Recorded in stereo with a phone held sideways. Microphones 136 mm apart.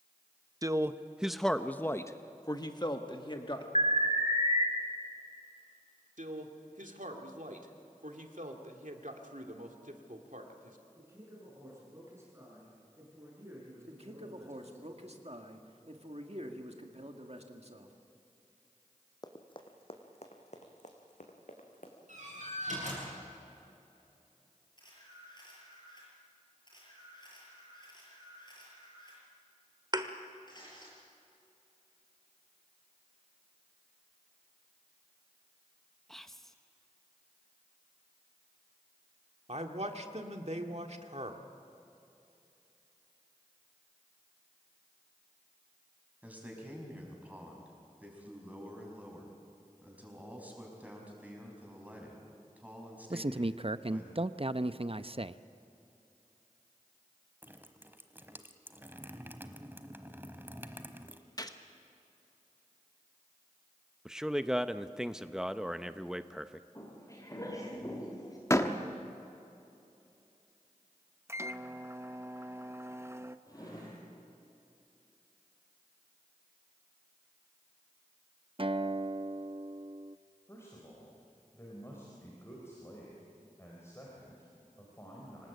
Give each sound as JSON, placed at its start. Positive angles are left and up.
{"t": 0.6, "sound": "a man speaking", "side_deg": -25, "distance_m": 0.7}
{"t": 3.8, "sound": "an alarm", "side_deg": 65, "distance_m": 2.5}
{"t": 6.2, "sound": "a man speaking", "side_deg": -75, "distance_m": 2.5}
{"t": 10.9, "sound": "a man speaking", "side_deg": -20, "distance_m": 8.5}
{"t": 13.9, "sound": "a man speaking", "side_deg": -50, "distance_m": 1.9}
{"t": 19.2, "sound": "running footsteps", "side_deg": 30, "distance_m": 1.9}
{"t": 22.1, "sound": "a door slam", "side_deg": -60, "distance_m": 8.5}
{"t": 24.8, "sound": "a camera shutter", "side_deg": 35, "distance_m": 7.0}
{"t": 29.9, "sound": "a thud", "side_deg": -30, "distance_m": 1.3}
{"t": 36.1, "sound": "whispering", "side_deg": 5, "distance_m": 0.7}
{"t": 39.5, "sound": "a man speaking", "side_deg": -55, "distance_m": 1.7}
{"t": 46.2, "sound": "a man speaking", "side_deg": -10, "distance_m": 5.0}
{"t": 53.1, "sound": "a man speaking", "side_deg": -45, "distance_m": 0.5}
{"t": 57.4, "sound": "dripping", "side_deg": -15, "distance_m": 1.2}
{"t": 61.4, "sound": "a gunshot", "side_deg": 30, "distance_m": 1.1}
{"t": 64.0, "sound": "a man speaking", "side_deg": -5, "distance_m": 0.6}
{"t": 66.8, "sound": "footsteps", "side_deg": 20, "distance_m": 4.5}
{"t": 68.5, "sound": "a door slam", "side_deg": 20, "distance_m": 1.1}
{"t": 71.3, "sound": "a microwave", "side_deg": -20, "distance_m": 0.7}
{"t": 73.5, "sound": "a drawer", "side_deg": 30, "distance_m": 6.0}
{"t": 78.6, "sound": "a guitar", "side_deg": -40, "distance_m": 0.6}
{"t": 80.5, "sound": "a man speaking", "side_deg": 20, "distance_m": 4.5}